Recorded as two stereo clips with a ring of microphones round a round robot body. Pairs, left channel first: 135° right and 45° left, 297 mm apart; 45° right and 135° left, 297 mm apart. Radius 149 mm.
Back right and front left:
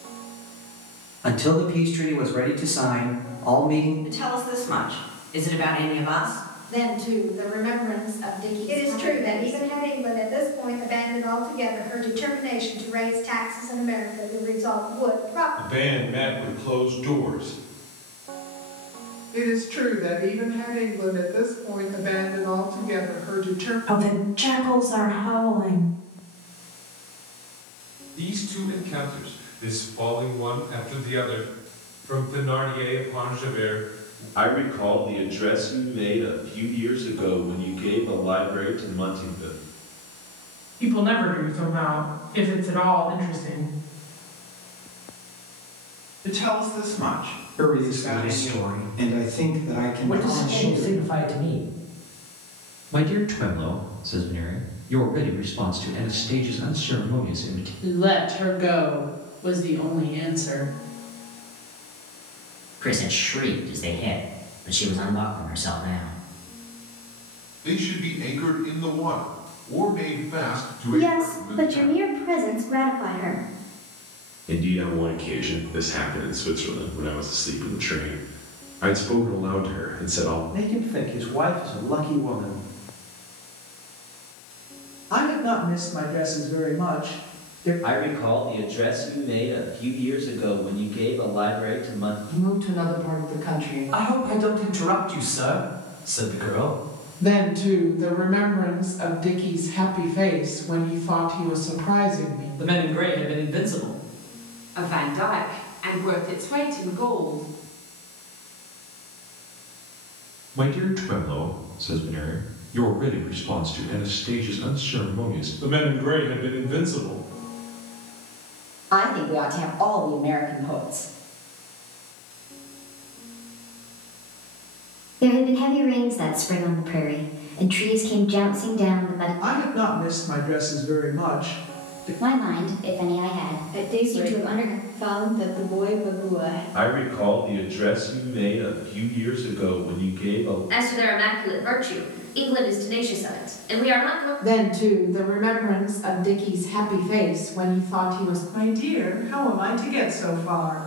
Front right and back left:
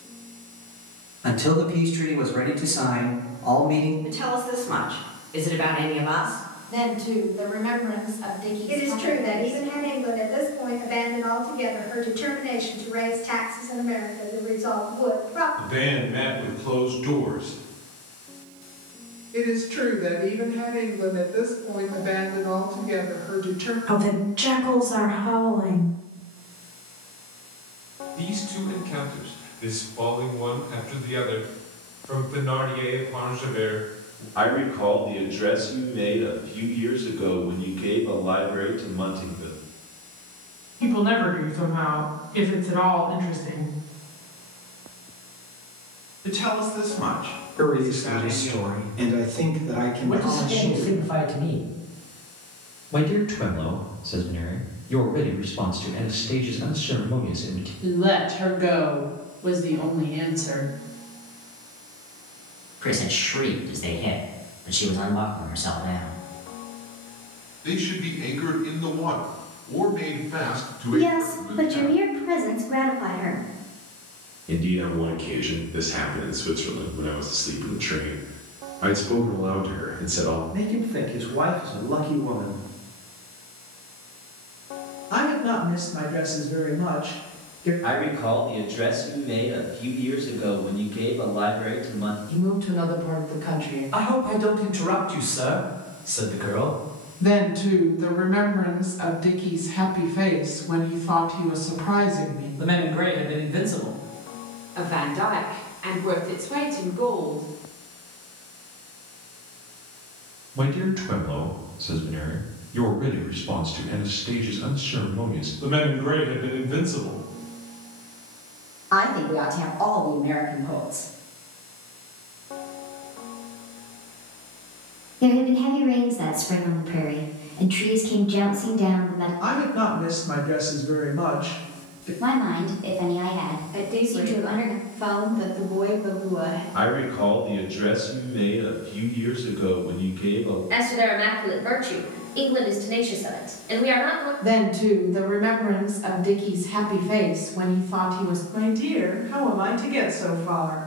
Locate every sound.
1.2 s a man speaking: 55° right, 1.0 m
4.0 s a woman speaking: 145° right, 1.3 m
6.7 s a woman speaking: 45° left, 1.1 m
8.7 s a woman speaking: 60° right, 1.8 m
15.6 s a man speaking: 50° right, 1.5 m
19.3 s a woman speaking: 95° left, 1.0 m
23.9 s a woman speaking: 105° left, 1.0 m
28.2 s a man speaking: 45° left, 1.0 m
34.4 s a man speaking: 145° right, 1.2 m
40.8 s a woman speaking: 55° right, 1.6 m
46.2 s a woman speaking: 40° right, 1.6 m
47.6 s a man speaking: 130° right, 1.1 m
50.1 s a man speaking: 55° right, 1.9 m
52.9 s a man speaking: straight ahead, 1.3 m
57.8 s a woman speaking: 155° right, 0.9 m
62.8 s a man speaking: 65° right, 1.4 m
67.6 s a man speaking: 55° right, 1.8 m
70.9 s a woman speaking: 40° left, 0.8 m
74.5 s a man speaking: 125° left, 0.7 m
80.5 s a man speaking: 130° left, 0.8 m
85.1 s a woman speaking: 65° right, 0.9 m
87.8 s a man speaking: 65° right, 1.6 m
92.3 s a woman speaking: 85° right, 1.1 m
93.9 s a man speaking: 35° left, 1.3 m
97.2 s a woman speaking: 65° right, 1.5 m
102.6 s a man speaking: 55° left, 1.0 m
104.8 s a woman speaking: 150° right, 1.2 m
110.5 s a man speaking: 65° left, 0.9 m
115.6 s a man speaking: 20° left, 1.4 m
118.9 s a woman speaking: 15° left, 0.8 m
125.2 s a woman speaking: 55° right, 1.1 m
129.4 s a woman speaking: 25° right, 1.4 m
132.2 s a woman speaking: 75° left, 0.8 m
133.7 s a woman speaking: 65° left, 0.9 m
136.7 s a man speaking: 45° right, 1.7 m
140.7 s a woman speaking: 150° right, 1.3 m
144.4 s a woman speaking: 110° left, 0.8 m
148.5 s a woman speaking: 145° right, 1.0 m